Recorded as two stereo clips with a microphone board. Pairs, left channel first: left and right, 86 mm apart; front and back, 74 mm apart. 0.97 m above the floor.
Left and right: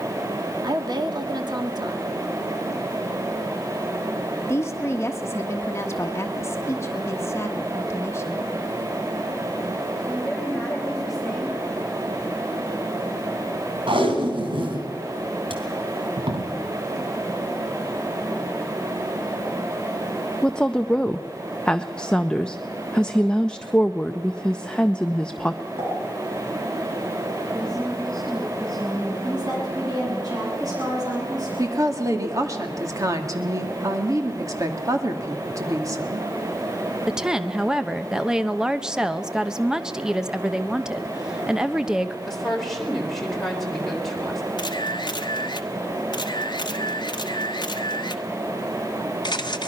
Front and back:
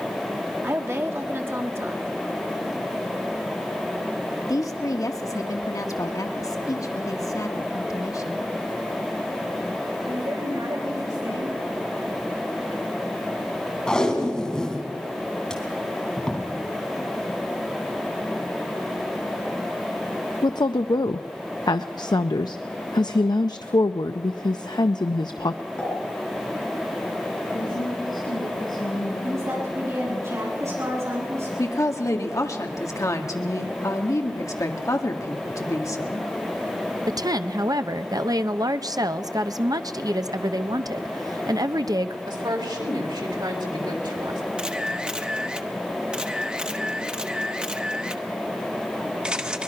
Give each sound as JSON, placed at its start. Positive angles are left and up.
{"t": 0.6, "sound": "a woman speaking", "azimuth_deg": -125, "distance_m": 1.7}
{"t": 4.5, "sound": "a woman speaking", "azimuth_deg": 35, "distance_m": 1.3}
{"t": 10.1, "sound": "a woman speaking", "azimuth_deg": -175, "distance_m": 4.5}
{"t": 13.9, "sound": "tape being pulled", "azimuth_deg": -80, "distance_m": 3.0}
{"t": 20.4, "sound": "a woman speaking", "azimuth_deg": 10, "distance_m": 0.5}
{"t": 25.8, "sound": "a pop", "azimuth_deg": -75, "distance_m": 8.5}
{"t": 27.5, "sound": "a woman speaking", "azimuth_deg": 5, "distance_m": 6.0}
{"t": 29.2, "sound": "a woman speaking", "azimuth_deg": -130, "distance_m": 9.5}
{"t": 31.6, "sound": "a woman speaking", "azimuth_deg": -40, "distance_m": 1.9}
{"t": 37.1, "sound": "a woman speaking", "azimuth_deg": -170, "distance_m": 0.7}
{"t": 42.3, "sound": "a woman speaking", "azimuth_deg": 175, "distance_m": 3.5}
{"t": 44.6, "sound": "a camera shutter", "azimuth_deg": 105, "distance_m": 0.9}